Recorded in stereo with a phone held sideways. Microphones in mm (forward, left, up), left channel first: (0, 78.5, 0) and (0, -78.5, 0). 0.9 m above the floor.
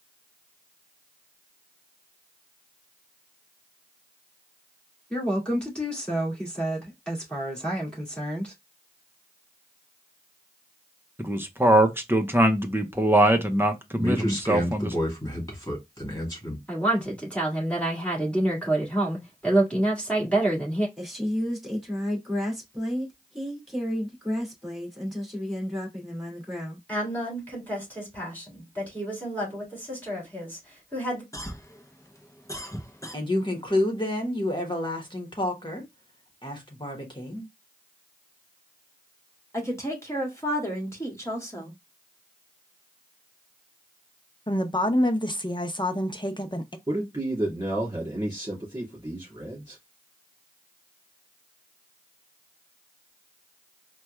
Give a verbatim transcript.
You're welcome to do so, he said. As far as I am concerned. It was Park, still trying to be polite and not commit Major himself scanned on the this... boy from head to foot, then answered him. I wanted to tell him that I had a dinner coat at home that looked enough sight better than his. If she used a dried grass blade, he carried grass blades until she began dropping them on the ground. Amnon confessed his passion, that he was in love with a sister of his, who had... And you conclude, then, you everlasting talker, asked Barbicane. I could take care of father and teach also. From the bottom of the sea, I saw them take up an... Would it be that Nell had any sympathy for these Reds?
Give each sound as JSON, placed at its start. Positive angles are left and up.
{"t": 5.1, "sound": "a woman speaking", "side_deg": 5, "distance_m": 2.5}
{"t": 11.2, "sound": "a man speaking", "side_deg": -15, "distance_m": 0.7}
{"t": 14.0, "sound": "a man speaking", "side_deg": 20, "distance_m": 2.5}
{"t": 16.7, "sound": "a woman speaking", "side_deg": 10, "distance_m": 1.9}
{"t": 21.0, "sound": "a woman speaking", "side_deg": 0, "distance_m": 2.5}
{"t": 26.9, "sound": "a woman speaking", "side_deg": 10, "distance_m": 3.0}
{"t": 31.3, "sound": "a cough", "side_deg": 20, "distance_m": 0.7}
{"t": 33.1, "sound": "a woman speaking", "side_deg": 30, "distance_m": 1.3}
{"t": 39.5, "sound": "a woman speaking", "side_deg": 20, "distance_m": 1.7}
{"t": 44.5, "sound": "a woman speaking", "side_deg": 30, "distance_m": 0.6}
{"t": 46.9, "sound": "a man speaking", "side_deg": -20, "distance_m": 2.5}